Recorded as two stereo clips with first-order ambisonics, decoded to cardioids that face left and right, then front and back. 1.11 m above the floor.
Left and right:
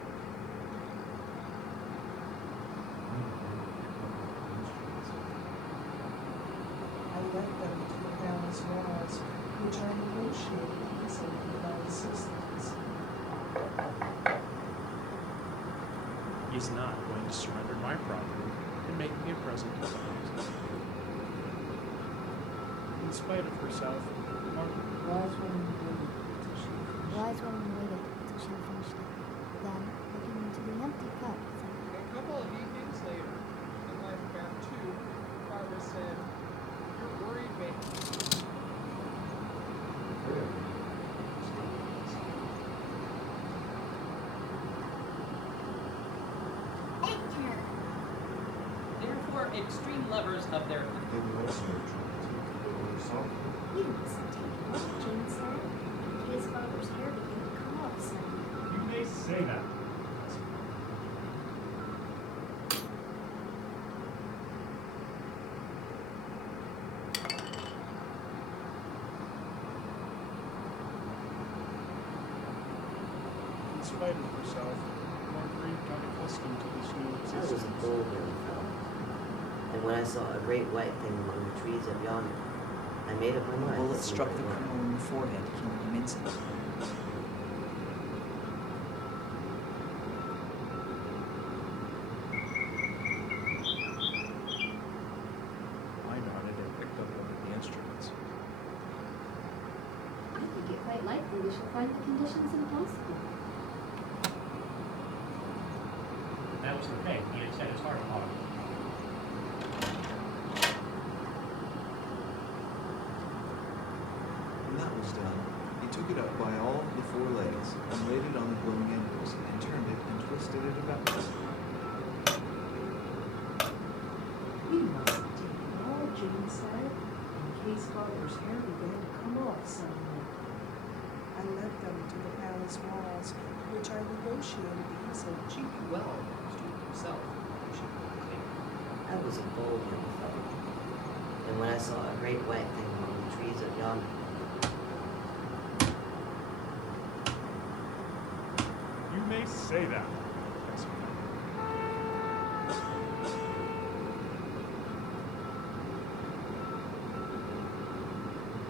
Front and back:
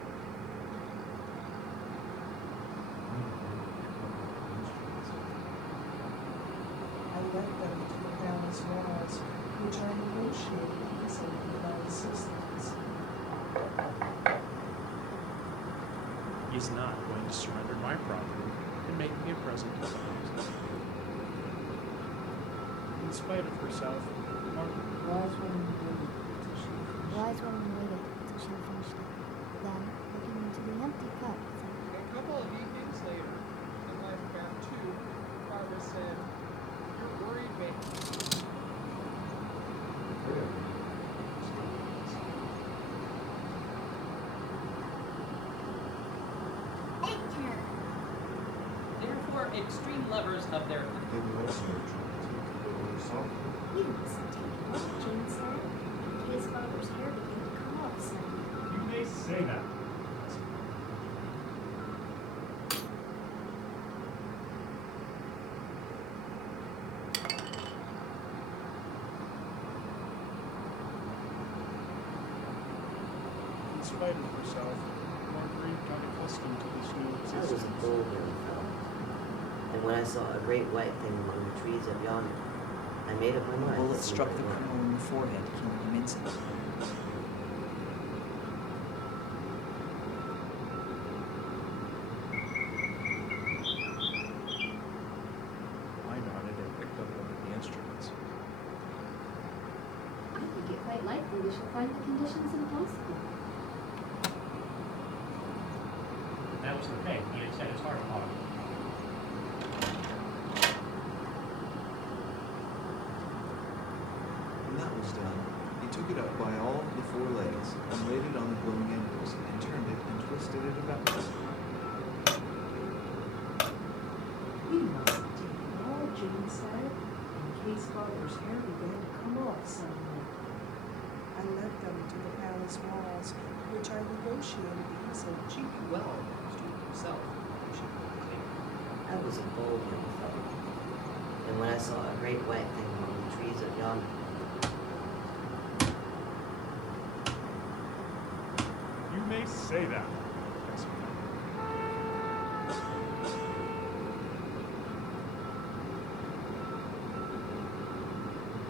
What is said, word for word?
like them to the palace walls, which are negotiated easily without assistance. He's not going to surrender my property and make me a present of it. In spite of herself, Margaret. Wise woman waited till she finished. Wise woman waited till she finished it. Then, looking into the empty cup, said, a couple of evenings later, in life about two, Barbara said, "You're worried, baby." Therefore, extreme lovers of their You must take watching, sir. His father's hair began to come off, sir. You may say that. In spite of herself, Marguerite got accustomed to this new existence. I was bold young fellow, and when I saw a great white thing among the trees up yonder, I made up my mind. The bullet struck the criminal in the forehead, killing him instantly. I nodded and picked up one of the instruments. I think it quite likely we shall find the conditions impossible. That was the thing. He had set his heart upon it. Done, he took it up by all the four legs and laid it on the glowing embers and turned it and twisted it about. We must take it all, Jane said, in case Father's hair began to come off suddenly. I led them to the palace walls, which I negotiated easily. She knew well to himself. She couldn't take it. I was a bold young fellow, and when I saw a great white thing among the trees of yonder, may say that.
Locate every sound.
3.0 s a man speaking: 90° right, 7 m
7.1 s a woman speaking: straight ahead, 6.5 m
13.3 s knocking: 165° right, 3 m
16.5 s a man speaking: 155° right, 1.3 m
23.0 s a man speaking: 115° right, 1.0 m
24.9 s a woman speaking: 90° right, 8.5 m
27.1 s a woman speaking: 160° left, 0.8 m
31.9 s a woman speaking: 170° right, 1.8 m
37.8 s scissors: 85° left, 1.3 m
40.2 s a man speaking: 30° right, 5.5 m
47.0 s a child speaking: 75° left, 1.9 m
49.0 s a man speaking: 40° left, 3 m
51.1 s a man speaking: 105° right, 5.5 m
53.7 s a woman speaking: 20° left, 3.5 m
58.7 s a man speaking: 75° right, 7.5 m
62.7 s breaking glass: 80° right, 2.5 m
67.1 s dishes clattering: 150° left, 0.7 m
73.7 s a man speaking: 5° left, 1.6 m
77.3 s a man speaking: 150° right, 3.5 m
83.7 s a man speaking: 5° right, 1.1 m
92.3 s a bird: 50° left, 1.5 m
96.0 s a man speaking: 75° left, 1.3 m
100.3 s a woman speaking: 90° right, 8.5 m
104.0 s a microwave: 45° right, 0.5 m
106.6 s a man speaking: 90° right, 6.5 m
109.6 s a sliding door: straight behind, 1.7 m
114.7 s a man speaking: 60° left, 2 m
121.1 s a clunk: 5° left, 2.5 m
124.7 s a woman speaking: 40° left, 3.5 m
131.3 s a woman speaking: 145° left, 1.4 m
135.5 s a man speaking: 145° right, 2.5 m
139.1 s a man speaking: 125° right, 4.5 m
144.6 s an alarm clock: 115° right, 0.7 m
149.1 s a man speaking: 60° left, 1.0 m
151.6 s a trumpet: 80° left, 1.6 m